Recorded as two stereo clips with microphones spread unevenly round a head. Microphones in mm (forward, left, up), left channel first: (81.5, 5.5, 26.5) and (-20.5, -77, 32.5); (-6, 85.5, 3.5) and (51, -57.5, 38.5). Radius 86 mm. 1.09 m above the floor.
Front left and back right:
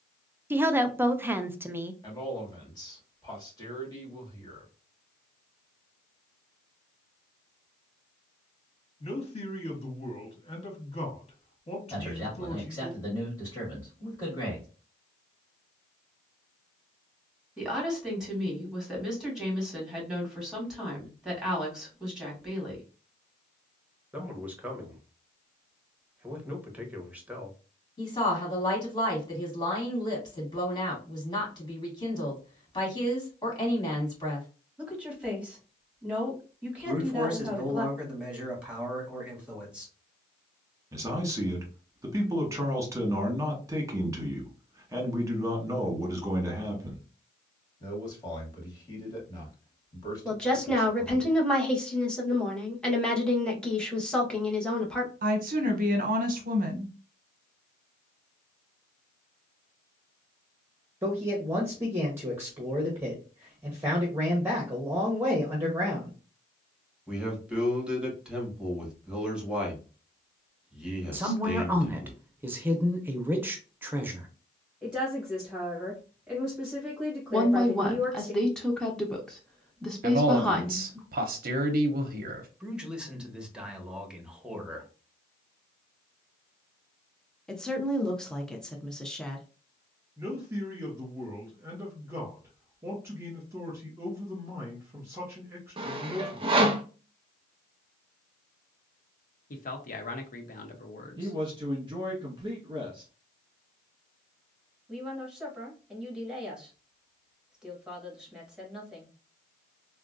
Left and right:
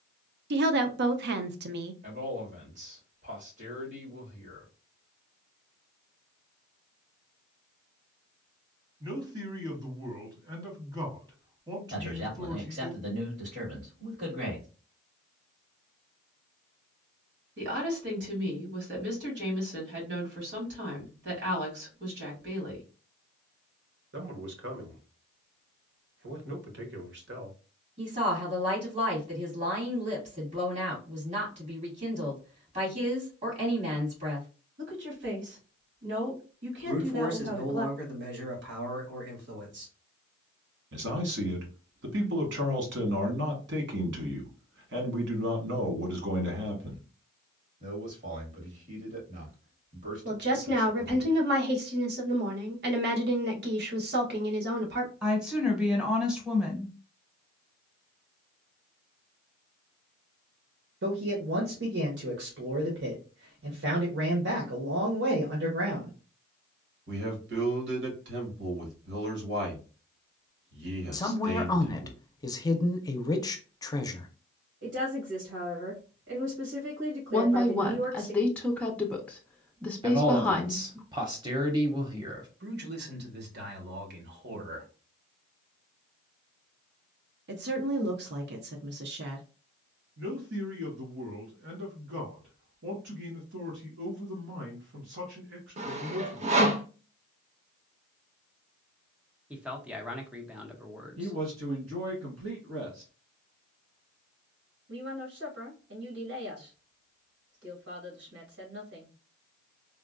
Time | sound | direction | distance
0.5 | a woman speaking | 65° right | 0.6 m
2.0 | a man speaking | 25° right | 2 m
9.0 | a man speaking | straight ahead | 1.6 m
11.9 | a man speaking | 25° right | 2 m
17.6 | a woman speaking | 55° right | 2 m
24.1 | a man speaking | 60° right | 1.2 m
28.0 | a woman speaking | 20° right | 2.5 m
34.8 | a woman speaking | 60° right | 1.8 m
36.9 | a man speaking | 60° right | 1.9 m
40.9 | a man speaking | 75° right | 1.4 m
47.8 | a man speaking | 25° right | 2.5 m
50.2 | a woman speaking | 45° right | 1.2 m
55.2 | a woman speaking | 160° right | 0.8 m
61.0 | a man speaking | 70° right | 1.0 m
67.1 | a man speaking | 55° right | 1.5 m
71.1 | a woman speaking | 145° left | 0.6 m
74.8 | a woman speaking | 55° right | 1.7 m
77.3 | a woman speaking | 110° left | 0.6 m
80.0 | a man speaking | 140° right | 0.6 m
82.6 | a man speaking | 55° right | 1.3 m
87.5 | a woman speaking | 45° right | 0.7 m
90.2 | a man speaking | 70° right | 1.7 m
95.8 | sawing | 115° right | 0.7 m
99.5 | a man speaking | 15° left | 0.9 m
101.2 | a man speaking | 70° right | 1.4 m
104.9 | a woman speaking | 55° right | 1.7 m